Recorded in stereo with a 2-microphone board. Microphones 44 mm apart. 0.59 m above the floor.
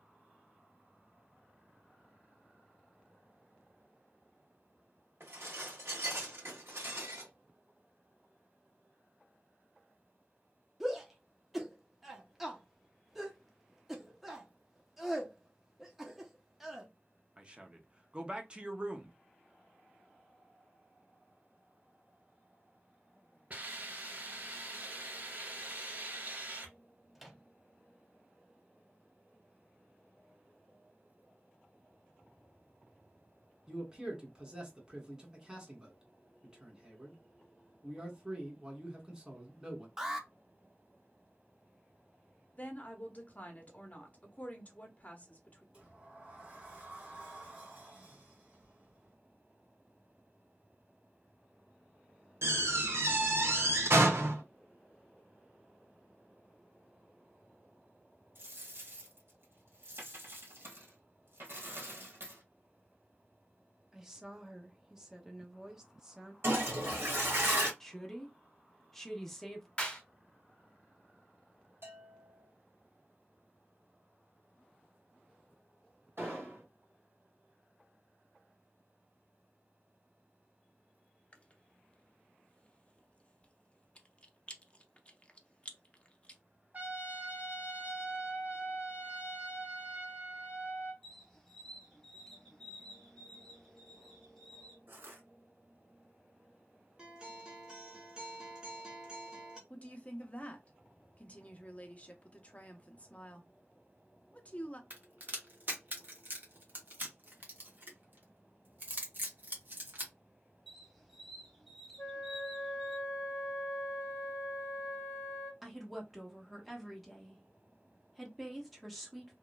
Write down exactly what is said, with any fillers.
I shouted. Go back to your room. You appear to possess the privilege of the casting vote, returned Hayward. We are three, while you have consulted no one. Then I will decline it or not, according to what passes between... I saw her, he said in a voice that sounded... Should he? Should he save... What do you think of that? Continued her ladyship with a triumphant smile. What do you like? I had wept over her every day, had bathed her sweet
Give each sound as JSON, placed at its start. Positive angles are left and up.
{"t": 5.2, "sound": "dishes clattering", "side_deg": -75, "distance_m": 1.5}
{"t": 10.8, "sound": "a shout", "side_deg": -5, "distance_m": 0.8}
{"t": 17.4, "sound": "a man speaking", "side_deg": -25, "distance_m": 0.6}
{"t": 23.5, "sound": "a hiss", "side_deg": -40, "distance_m": 1.8}
{"t": 27.1, "sound": "a microwave", "side_deg": -5, "distance_m": 0.5}
{"t": 33.7, "sound": "a man speaking", "side_deg": -20, "distance_m": 1.5}
{"t": 40.0, "sound": "an alarm", "side_deg": -10, "distance_m": 0.7}
{"t": 42.6, "sound": "a woman speaking", "side_deg": 40, "distance_m": 0.8}
{"t": 45.7, "sound": "a sliding door", "side_deg": -30, "distance_m": 1.5}
{"t": 52.4, "sound": "a door slam", "side_deg": -70, "distance_m": 0.9}
{"t": 58.4, "sound": "a dropped coin", "side_deg": -65, "distance_m": 1.5}
{"t": 63.9, "sound": "a woman speaking", "side_deg": -15, "distance_m": 0.6}
{"t": 66.4, "sound": "a toilet flushing", "side_deg": -75, "distance_m": 1.7}
{"t": 67.8, "sound": "a woman speaking", "side_deg": 5, "distance_m": 0.7}
{"t": 69.8, "sound": "a clap", "side_deg": 25, "distance_m": 1.0}
{"t": 71.8, "sound": "a bell", "side_deg": -65, "distance_m": 1.6}
{"t": 76.2, "sound": "an explosion", "side_deg": -75, "distance_m": 1.9}
{"t": 81.3, "sound": "chewing", "side_deg": 25, "distance_m": 0.5}
{"t": 86.7, "sound": "a trumpet", "side_deg": -45, "distance_m": 1.9}
{"t": 91.0, "sound": "a squeak", "side_deg": 5, "distance_m": 0.8}
{"t": 94.9, "sound": "crushing", "side_deg": -65, "distance_m": 1.5}
{"t": 97.0, "sound": "a guitar", "side_deg": -20, "distance_m": 1.1}
{"t": 99.7, "sound": "a woman speaking", "side_deg": 35, "distance_m": 0.7}
{"t": 104.9, "sound": "a crack", "side_deg": -50, "distance_m": 1.0}
{"t": 110.7, "sound": "a squeak", "side_deg": 0, "distance_m": 0.9}
{"t": 112.0, "sound": "a flute", "side_deg": 50, "distance_m": 0.8}
{"t": 115.6, "sound": "a woman speaking", "side_deg": 0, "distance_m": 1.0}